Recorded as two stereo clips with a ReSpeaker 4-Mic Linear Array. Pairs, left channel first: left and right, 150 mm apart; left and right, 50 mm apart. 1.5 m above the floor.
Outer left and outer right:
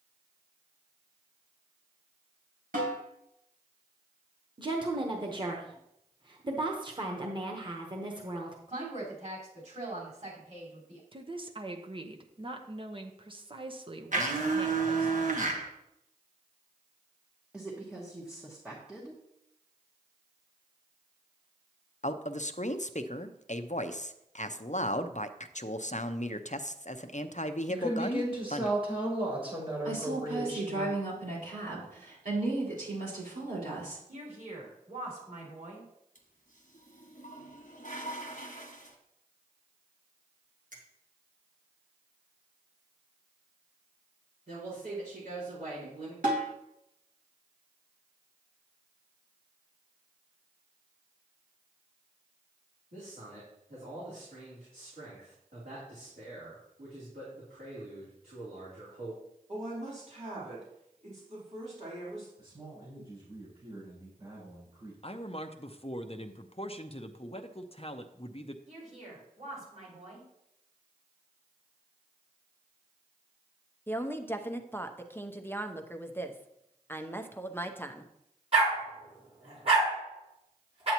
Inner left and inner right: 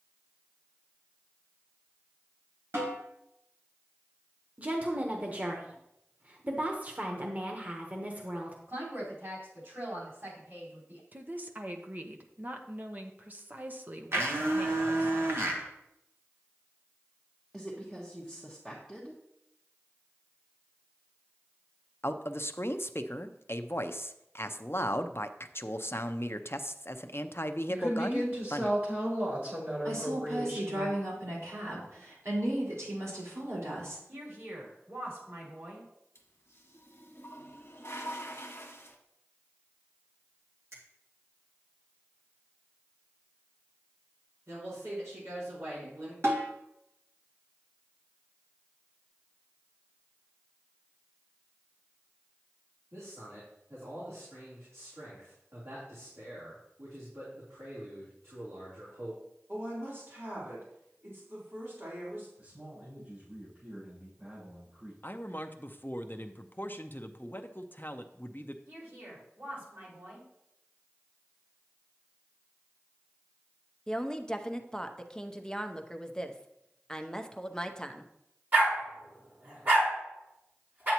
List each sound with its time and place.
2.7 s a snare drum: 70° right (ahead or behind), 4.5 m
4.6 s a woman speaking: 30° right (ahead or behind), 1.0 m
8.7 s a woman speaking: 50° right (ahead or behind), 4.5 m
11.1 s a woman speaking: 35° right (ahead or behind), 0.9 m
14.1 s a blender: 55° right (ahead or behind), 1.4 m
17.5 s a woman speaking: 5° right (ahead or behind), 1.3 m
22.0 s a man speaking: 55° left (ahead or behind), 0.5 m
27.7 s a woman speaking: 40° right (ahead or behind), 5.5 m
29.9 s a woman speaking: 70° right (ahead or behind), 4.5 m
34.1 s a woman speaking: 60° right (ahead or behind), 3.5 m
36.1 s a toilet flushing: 60° left (ahead or behind), 1.2 m
40.7 s a finger snap: 60° right (ahead or behind), 2 m
44.5 s a woman speaking: 65° right (ahead or behind), 5 m
46.2 s a snare drum: 65° right (ahead or behind), 3 m
52.9 s a man speaking: 85° right, 3.5 m
59.5 s a woman speaking: 50° right (ahead or behind), 3.5 m
62.4 s a man speaking: 35° right (ahead or behind), 5 m
65.0 s a man speaking: 40° left (ahead or behind), 0.5 m
68.7 s a woman speaking: 50° right (ahead or behind), 5 m
73.9 s a woman speaking: 15° left (ahead or behind), 0.7 m
78.5 s a dog barking: 40° right (ahead or behind), 4.5 m